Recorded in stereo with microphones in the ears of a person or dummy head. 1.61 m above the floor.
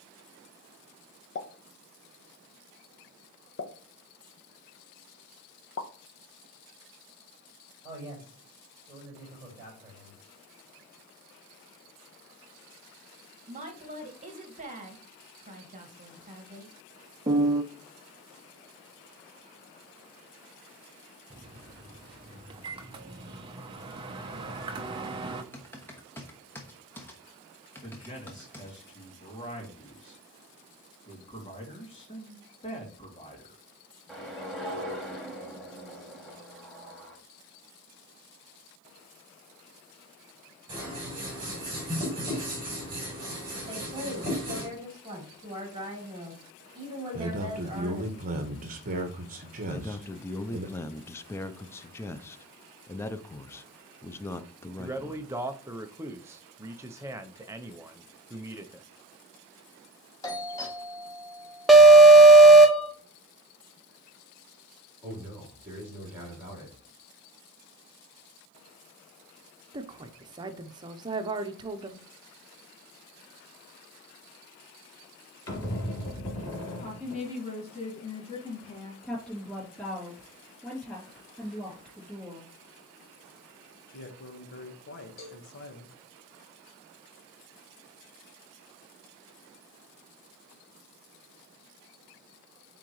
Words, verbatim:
Oh yes, it was a difficult job for him. My blood isn't bad, cried Jocelyn proudly. The genus has two varieties, good providers and bad providers. Our dry hill, even when they adopted the only plan despair could suggest. Adopted the only plan despair could suggest, and that, of course, was not the right. Readily doth the recluse reach his hand to anyone who meeteth him. Oh no, there is no doubt about it. They're quite beside themselves. I have already told them. May be roasted in a dripping pan. Captain Blood bowed, went up, and locked the door. Yet we're very quiet and silent.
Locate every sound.
1.4 s a pop: 55° left (ahead or behind), 1.0 m
7.8 s a man speaking: 10° right (ahead or behind), 5 m
13.5 s a woman speaking: 35° right (ahead or behind), 1.8 m
17.3 s a piano: 20° right (ahead or behind), 0.5 m
21.3 s a microwave: 25° right (ahead or behind), 0.7 m
25.5 s typing on a keyboard: 10° left (ahead or behind), 1.0 m
27.8 s a man speaking: 25° left (ahead or behind), 2.5 m
34.1 s a whoosh: 5° left (ahead or behind), 1.8 m
40.7 s scissors: 20° right (ahead or behind), 4.5 m
43.7 s a woman speaking: 20° right (ahead or behind), 3.5 m
47.1 s a man speaking: 40° right (ahead or behind), 1.2 m
49.7 s a man speaking: 15° left (ahead or behind), 0.6 m
54.8 s a man speaking: 15° right (ahead or behind), 0.7 m
60.2 s a doorbell: 20° left (ahead or behind), 1.9 m
61.7 s an alarm: centre (ahead or behind), 0.7 m
65.0 s a man speaking: 10° right (ahead or behind), 3.5 m
69.7 s a woman speaking: 20° right (ahead or behind), 0.8 m
75.5 s a squeak: 15° left (ahead or behind), 2.5 m
76.8 s a woman speaking: 35° left (ahead or behind), 2.0 m
79.0 s a woman speaking: 5° left (ahead or behind), 3 m
83.9 s a woman speaking: 50° left (ahead or behind), 1.4 m
85.2 s a cowbell: 50° left (ahead or behind), 2.5 m